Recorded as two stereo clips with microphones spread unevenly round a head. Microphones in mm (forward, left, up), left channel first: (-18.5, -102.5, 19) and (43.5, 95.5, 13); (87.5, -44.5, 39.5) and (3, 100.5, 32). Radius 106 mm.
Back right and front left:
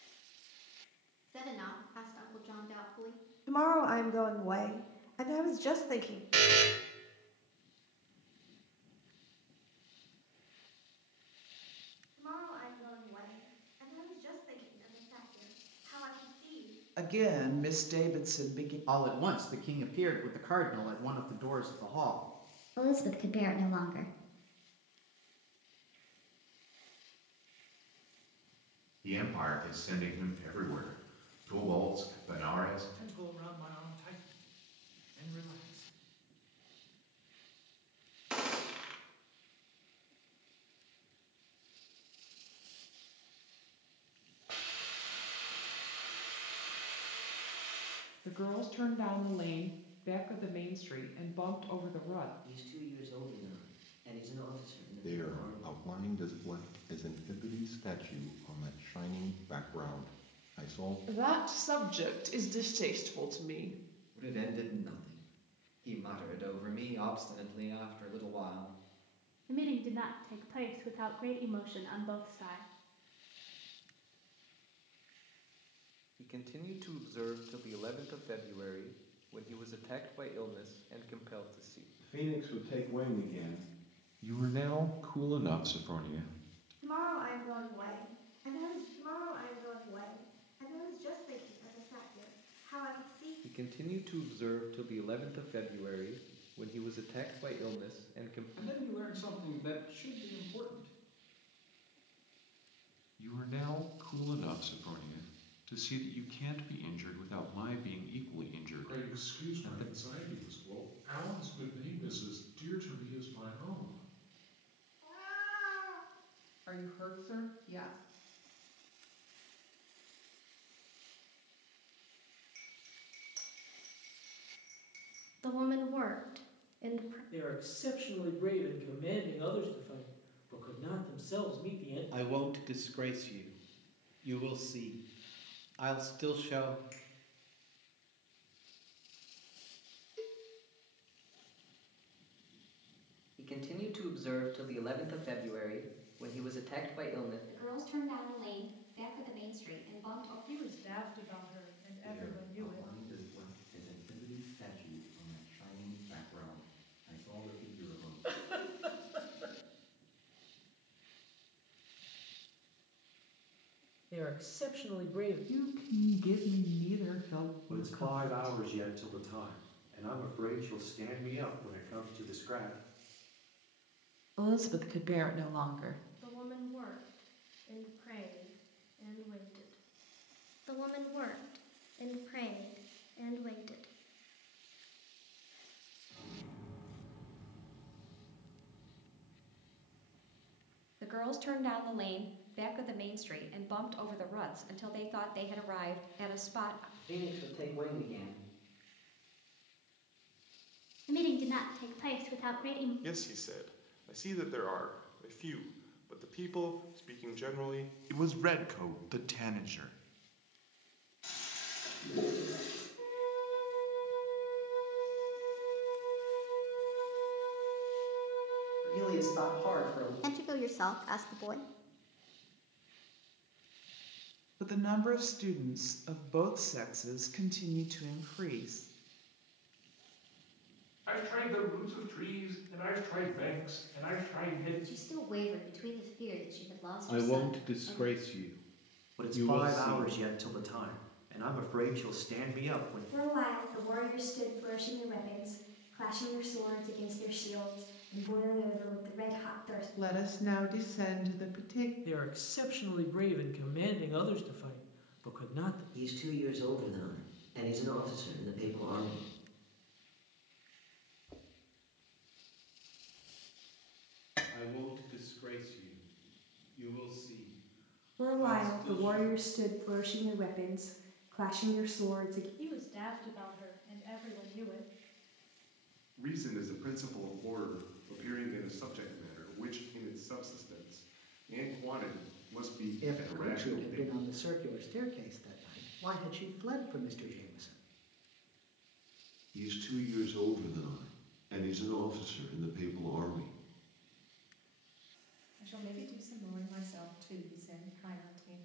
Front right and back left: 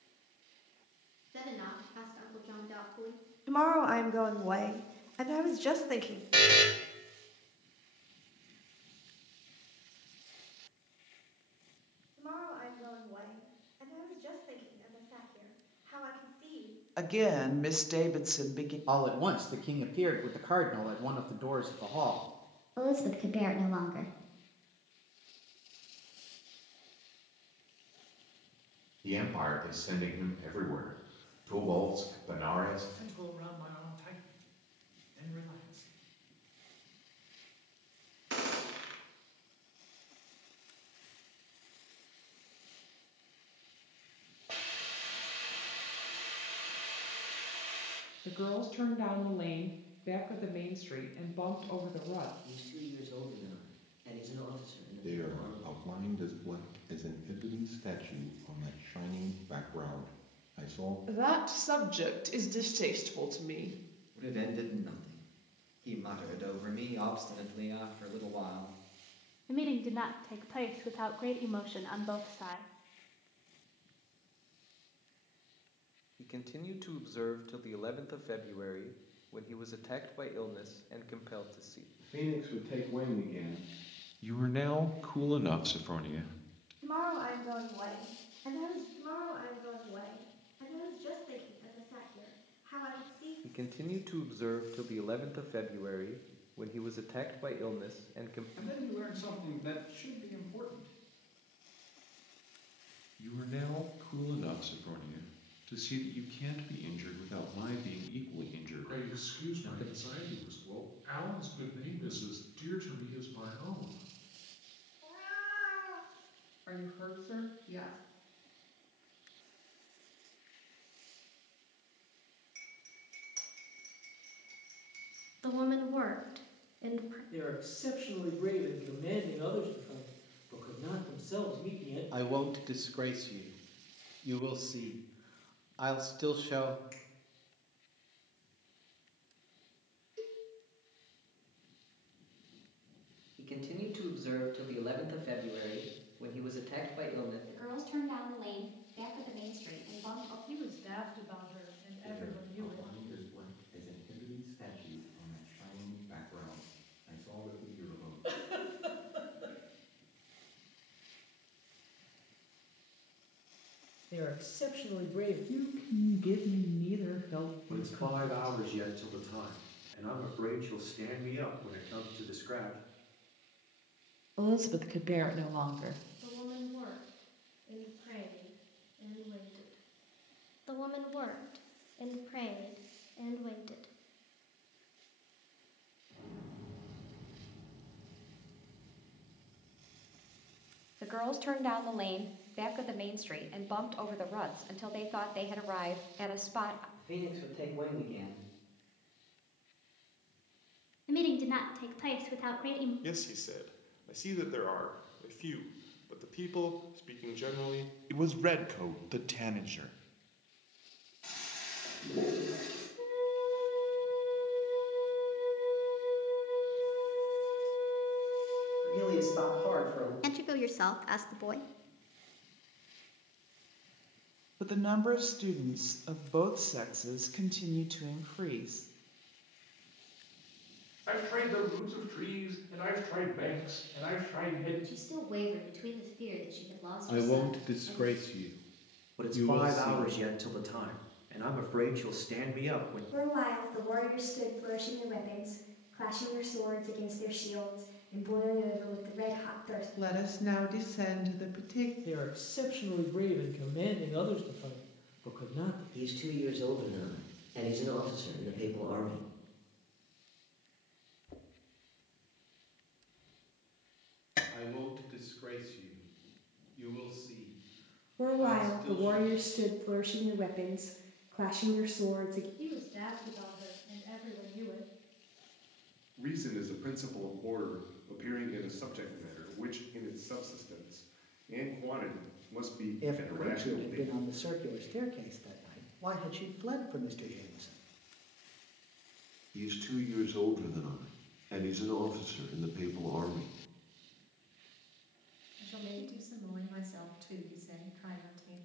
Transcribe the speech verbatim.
Tomorrow I'm going away, and I was just thinking, tomorrow I'm going away, and I was just thinking as I sat here, how I can see. Again, Miss Davidson began. All at once the king appeared with the cardinal at one of the doors of the hall. Elizabeth could bear it no longer. The Empire is sending him everywhere. Tobolsk, Benares. I tend to go around my arm tightly and relax. The girls turned down the lane back of the main street and bumped over the rut. He's two years older than I, and he's an officer in the They are outlining this blank as an ebony statue on that shining background. I saw... That subject is distasteful to me. Would have ended nothing. He muttered over me obstinately after a little while. The meeting did not take place without great emotion on both sides. He continued to observe till the eleventh of February, when he was attacked by illness and compelled to cease. Phoenix would take wing again. You are now cool enough, Sophronia. Tomorrow I am going away, and I was tomorrow I am going away, and I was just thinking as I sat here, how I could see. He continued to observe till the eleventh of February, when he was attacked by illness and compelled. And then you learn something that should be important. You are now cool enough, Sophronia, to see that you can't be injured without my being equally injured. Pray excuse my anxiety, Miss Wolf. Alan's good name is as dear to me as my own. Are you hurt, sir? Yes. The woman worked, and they are exceptionally brave in demanding others to fight, but could not themselves meet the end. I won't disgrace you. You will see. I'll still show. He continued to observe till the eleventh of February, when he was attacked by illness. The girls turned down the lane back of the main street and bumped up. He was daft about her, and everyone knew it. Outlined this blank as an ebony statue on that shining background. I saw the figure of a... They are exceptionally brave. You can give me neither help. But it's five hours yet till the time, and I'm afraid she'll stand me up when it comes to the scrap. Elizabeth could bear it no longer. The woman worked and prayed and waited. The woman worked and prayed and waited. The girls turned down the lane back of the main street and bumped over the ruts until they thought they had arrived at a spot. Phoenix would take wing again. The meeting did not take place without great emotion. Yes, he said. I see that there are a few, but the people, speaking generally... It was Redcoat, the tanager. Cornelius thought hard for a... Can't you go yourself? Asked the boy. But the number of students of both sexes continued to increase. I've tried the roots of trees, and I've tried banks, and I've tried heads. She still wavered between the fear that she had lost her I son won't disgrace and... you. But it's you five hours yet till the time, and I'm afraid she'll stand me up when... For a while, the warriors stood flourishing their weapons, clashing their swords against their shields, and boiling over with the red-hot thirst. Let us now descend to the particular... They are exceptionally brave in commanding others to fight, but could not... He's two years older than I, and he's an officer in the Papal Army. I won't disgrace you. You will see. For a while, the warriors stood flourishing their weapons, clashing their swords. He was daft about her, and everyone knew it. Reason is the principle of order appearing in a subject matter, which in its subsistence and quantity must be... If Gertrude had been on the circular staircase that night, why had she fled from Mister Jameson? He's two years older than I, and he's an officer in the Papal Army. I shall maybe do some mowing myself, too, he said, trying not to be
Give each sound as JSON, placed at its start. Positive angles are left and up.
{"t": 1.3, "sound": "a woman speaking", "azimuth_deg": 155, "distance_m": 1.7}
{"t": 3.5, "sound": "a woman speaking", "azimuth_deg": -160, "distance_m": 0.7}
{"t": 6.3, "sound": "a buzzer", "azimuth_deg": 60, "distance_m": 1.1}
{"t": 12.2, "sound": "a woman speaking", "azimuth_deg": 75, "distance_m": 3.5}
{"t": 17.0, "sound": "a woman speaking", "azimuth_deg": 35, "distance_m": 0.9}
{"t": 18.9, "sound": "a man speaking", "azimuth_deg": 65, "distance_m": 0.7}
{"t": 22.8, "sound": "a woman speaking", "azimuth_deg": -155, "distance_m": 0.6}
{"t": 29.0, "sound": "a man speaking", "azimuth_deg": 60, "distance_m": 4.0}
{"t": 32.9, "sound": "a man speaking", "azimuth_deg": 110, "distance_m": 2.0}
{"t": 38.3, "sound": "a gunshot", "azimuth_deg": 160, "distance_m": 0.7}
{"t": 44.5, "sound": "a hiss", "azimuth_deg": 75, "distance_m": 1.8}
{"t": 48.2, "sound": "a woman speaking", "azimuth_deg": -90, "distance_m": 0.7}
{"t": 52.4, "sound": "a man speaking", "azimuth_deg": 125, "distance_m": 2.0}
{"t": 55.0, "sound": "a man speaking", "azimuth_deg": -175, "distance_m": 0.9}
{"t": 61.1, "sound": "a woman speaking", "azimuth_deg": 115, "distance_m": 0.9}
{"t": 64.2, "sound": "a man speaking", "azimuth_deg": 115, "distance_m": 1.5}
{"t": 69.5, "sound": "a woman speaking", "azimuth_deg": 25, "distance_m": 0.6}
{"t": 76.2, "sound": "a man speaking", "azimuth_deg": 5, "distance_m": 0.7}
{"t": 82.0, "sound": "a man speaking", "azimuth_deg": -150, "distance_m": 4.0}
{"t": 84.2, "sound": "a man speaking", "azimuth_deg": 35, "distance_m": 0.7}
{"t": 86.8, "sound": "a woman speaking", "azimuth_deg": 65, "distance_m": 1.7}
{"t": 89.0, "sound": "a woman speaking", "azimuth_deg": -85, "distance_m": 3.0}
{"t": 93.4, "sound": "a man speaking", "azimuth_deg": 55, "distance_m": 0.6}
{"t": 98.6, "sound": "a man speaking", "azimuth_deg": -105, "distance_m": 2.5}
{"t": 103.2, "sound": "a man speaking", "azimuth_deg": -105, "distance_m": 0.8}
{"t": 108.8, "sound": "a man speaking", "azimuth_deg": 140, "distance_m": 4.0}
{"t": 115.0, "sound": "a cat meowing", "azimuth_deg": -135, "distance_m": 1.8}
{"t": 116.7, "sound": "a woman speaking", "azimuth_deg": -85, "distance_m": 1.2}
{"t": 122.5, "sound": "cutlery clinking", "azimuth_deg": 120, "distance_m": 2.5}
{"t": 125.4, "sound": "a woman speaking", "azimuth_deg": 125, "distance_m": 0.9}
{"t": 127.3, "sound": "a man speaking", "azimuth_deg": -150, "distance_m": 2.5}
{"t": 132.1, "sound": "a man speaking", "azimuth_deg": 80, "distance_m": 0.8}
{"t": 136.9, "sound": "a finger snap", "azimuth_deg": -105, "distance_m": 1.8}
{"t": 140.2, "sound": "a cowbell", "azimuth_deg": 165, "distance_m": 1.5}
{"t": 143.4, "sound": "a man speaking", "azimuth_deg": 160, "distance_m": 1.6}
{"t": 147.5, "sound": "a woman speaking", "azimuth_deg": 65, "distance_m": 4.0}
{"t": 150.5, "sound": "a woman speaking", "azimuth_deg": -155, "distance_m": 1.6}
{"t": 152.0, "sound": "a man speaking", "azimuth_deg": -140, "distance_m": 1.9}
{"t": 158.2, "sound": "a giggle", "azimuth_deg": 150, "distance_m": 0.9}
{"t": 164.1, "sound": "a man speaking", "azimuth_deg": -20, "distance_m": 0.9}
{"t": 165.5, "sound": "a woman speaking", "azimuth_deg": -115, "distance_m": 0.6}
{"t": 167.7, "sound": "a man speaking", "azimuth_deg": 130, "distance_m": 2.5}
{"t": 174.4, "sound": "a woman speaking", "azimuth_deg": 85, "distance_m": 0.7}
{"t": 176.2, "sound": "a woman speaking", "azimuth_deg": 170, "distance_m": 1.9}
{"t": 180.7, "sound": "a woman speaking", "azimuth_deg": -110, "distance_m": 0.6}
{"t": 186.1, "sound": "an explosion", "azimuth_deg": 170, "distance_m": 2.5}
{"t": 191.0, "sound": "a woman speaking", "azimuth_deg": 40, "distance_m": 0.8}
{"t": 197.0, "sound": "a man speaking", "azimuth_deg": 180, "distance_m": 3.5}
{"t": 201.1, "sound": "a woman speaking", "azimuth_deg": -75, "distance_m": 0.9}
{"t": 203.0, "sound": "a man speaking", "azimuth_deg": -20, "distance_m": 0.9}
{"t": 208.1, "sound": "a man speaking", "azimuth_deg": 75, "distance_m": 0.6}
{"t": 211.2, "sound": "a toilet flushing", "azimuth_deg": -145, "distance_m": 1.5}
{"t": 213.0, "sound": "a flute", "azimuth_deg": -115, "distance_m": 3.5}
{"t": 218.8, "sound": "a man speaking", "azimuth_deg": -130, "distance_m": 2.5}
{"t": 220.2, "sound": "a woman speaking", "azimuth_deg": -30, "distance_m": 0.5}
{"t": 224.6, "sound": "a woman speaking", "azimuth_deg": 80, "distance_m": 0.6}
{"t": 231.1, "sound": "a man speaking", "azimuth_deg": -115, "distance_m": 3.5}
{"t": 234.8, "sound": "a woman speaking", "azimuth_deg": 175, "distance_m": 1.6}
{"t": 237.1, "sound": "a man speaking", "azimuth_deg": -50, "distance_m": 0.6}
{"t": 239.2, "sound": "a man speaking", "azimuth_deg": 95, "distance_m": 1.4}
{"t": 243.1, "sound": "a woman speaking", "azimuth_deg": -90, "distance_m": 3.0}
{"t": 250.0, "sound": "a woman speaking", "azimuth_deg": -80, "distance_m": 1.0}
{"t": 252.1, "sound": "a man speaking", "azimuth_deg": -130, "distance_m": 0.8}
{"t": 255.9, "sound": "a man speaking", "azimuth_deg": 75, "distance_m": 3.5}
{"t": 261.3, "sound": "knocking", "azimuth_deg": -25, "distance_m": 0.8}
{"t": 264.5, "sound": "a man speaking", "azimuth_deg": -150, "distance_m": 3.0}
{"t": 268.2, "sound": "a woman speaking", "azimuth_deg": 85, "distance_m": 0.8}
{"t": 272.6, "sound": "a woman speaking", "azimuth_deg": 165, "distance_m": 2.0}
{"t": 276.2, "sound": "a man speaking", "azimuth_deg": 90, "distance_m": 1.8}
{"t": 283.0, "sound": "a man speaking", "azimuth_deg": 65, "distance_m": 1.2}
{"t": 289.5, "sound": "a man speaking", "azimuth_deg": 45, "distance_m": 1.1}
{"t": 295.6, "sound": "a woman speaking", "azimuth_deg": 130, "distance_m": 1.9}